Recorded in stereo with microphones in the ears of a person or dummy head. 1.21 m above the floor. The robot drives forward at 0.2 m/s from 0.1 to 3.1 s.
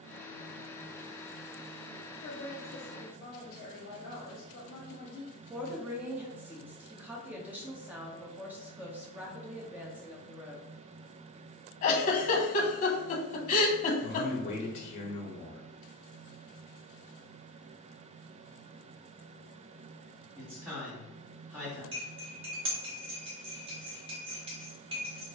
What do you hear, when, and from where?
2.2 s a woman speaking: 60° left (ahead or behind), 0.6 m; by 5.3 s 50° left (ahead or behind), 0.7 m
5.4 s a woman speaking: 10° right (ahead or behind), 0.6 m
11.8 s a giggle: 50° left (ahead or behind), 0.6 m
14.0 s a man speaking: 50° left (ahead or behind), 1.0 m
20.4 s a man speaking: 10° right (ahead or behind), 1.5 m
21.9 s cutlery clinking: 30° right (ahead or behind), 0.9 m